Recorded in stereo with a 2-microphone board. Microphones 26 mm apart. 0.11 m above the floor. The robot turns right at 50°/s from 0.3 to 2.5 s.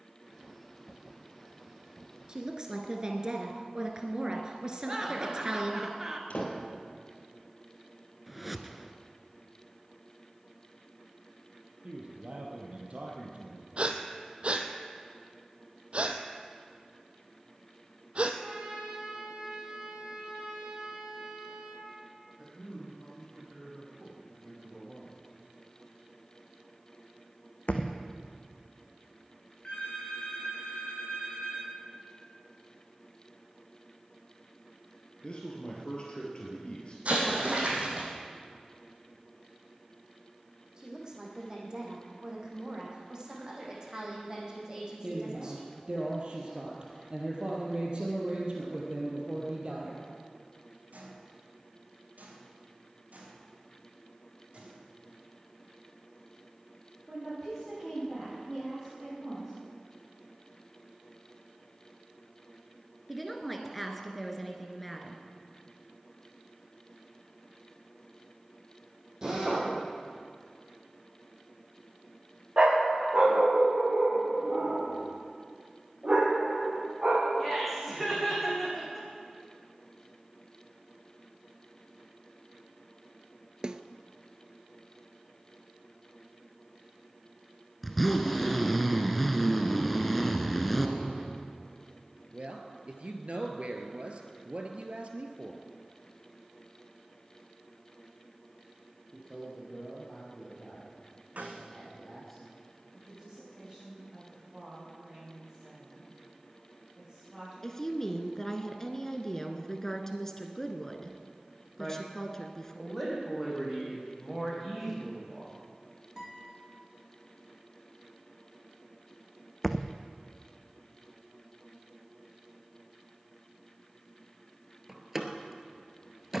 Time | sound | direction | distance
2.3 | a woman speaking | 35° right (ahead or behind) | 1.5 m
4.9 | laughter | 20° right (ahead or behind) | 1.5 m
6.3 | a door slam | 60° left (ahead or behind) | 2 m
8.3 | a whoosh | 5° right (ahead or behind) | 0.8 m
11.8 | a man speaking | 55° right (ahead or behind) | 3 m
13.8 | breathing | 50° right (ahead or behind) | 1.1 m
18.4 | a trumpet | 40° right (ahead or behind) | 2.5 m
22.4 | a man speaking | 25° right (ahead or behind) | 5 m
27.7 | a thud | 55° left (ahead or behind) | 1.3 m
29.6 | a phone ringing | 40° left (ahead or behind) | 5.5 m
35.2 | a man speaking | 40° left (ahead or behind) | 2.5 m
37.0 | an explosion | 60° right (ahead or behind) | 3.5 m
40.8 | a woman speaking | 30° right (ahead or behind) | 4.5 m
45.0 | a woman speaking | 45° right (ahead or behind) | 2.5 m
50.9 | footsteps | 75° right (ahead or behind) | 4.5 m
57.1 | a woman speaking | 20° right (ahead or behind) | 6 m
63.1 | a woman speaking | 5° left (ahead or behind) | 1.6 m
69.2 | a drill | 30° right (ahead or behind) | 5.5 m
72.6 | a dog barking | 35° right (ahead or behind) | 4 m
77.4 | laughter | 5° right (ahead or behind) | 7 m
83.6 | a snare drum | 35° right (ahead or behind) | 0.5 m
87.8 | a zipper | centre (ahead or behind) | 1.4 m
92.3 | a man speaking | 50° right (ahead or behind) | 1.7 m
99.1 | a man speaking | 10° left (ahead or behind) | 3.5 m
101.4 | a snare drum | 70° right (ahead or behind) | 1.6 m
103.0 | a woman speaking | 30° right (ahead or behind) | 5.5 m
107.6 | a woman speaking | 20° left (ahead or behind) | 1.1 m
111.8 | a man speaking | 5° right (ahead or behind) | 4.5 m
116.2 | a guitar | 25° right (ahead or behind) | 4.5 m
119.6 | a thud | centre (ahead or behind) | 0.8 m
124.9 | a door slam | 15° right (ahead or behind) | 1.2 m